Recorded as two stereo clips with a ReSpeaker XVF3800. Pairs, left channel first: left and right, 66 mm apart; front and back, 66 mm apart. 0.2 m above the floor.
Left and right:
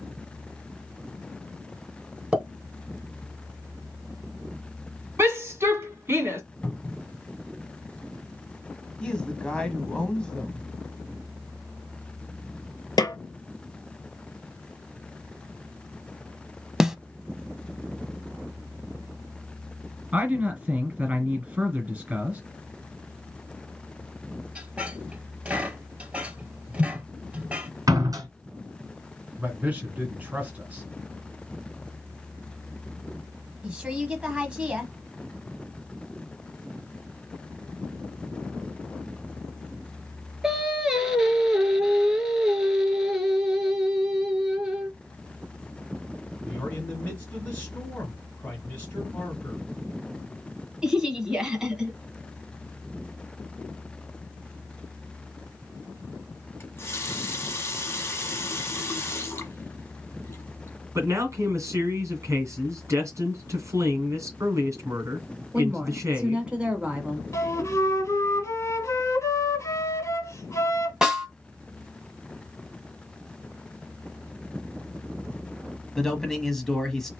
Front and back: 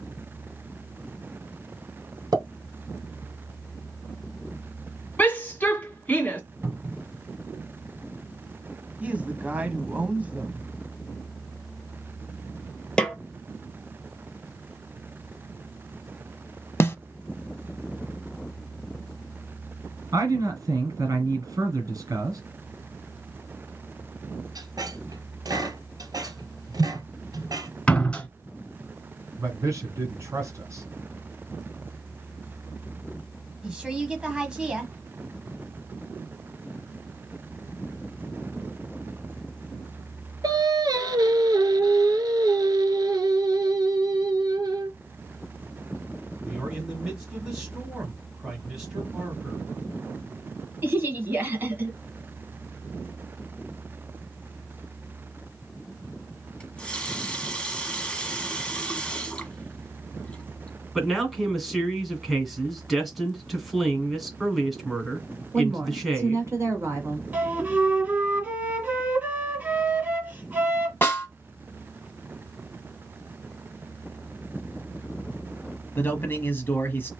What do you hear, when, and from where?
2.3 s a pop: 165° right, 2.0 m
5.2 s a shout: 60° right, 2 m
6.6 s a cupboard door: 160° left, 1.1 m
9.0 s a woman speaking: 150° left, 1.0 m
13.0 s a snare drum: 75° left, 0.7 m
16.8 s a snare drum: 10° right, 0.5 m
20.1 s a man speaking: 160° right, 2.5 m
24.6 s a squeak: 160° right, 2.0 m
27.9 s a door slam: 70° right, 2 m
29.4 s a man speaking: 150° right, 2 m
33.6 s a woman speaking: 130° right, 1.0 m
40.4 s singing: 170° right, 1.1 m
46.4 s a man speaking: 120° left, 1.7 m
50.8 s a woman speaking: 160° right, 1.3 m
56.6 s a running tap: 65° left, 1.1 m
61.0 s a man speaking: 90° right, 2 m
65.5 s a woman speaking: 160° right, 2 m
67.3 s a flute: 125° left, 2.5 m
71.0 s a snare drum: 15° right, 1.8 m
76.0 s a man speaking: 10° left, 1.1 m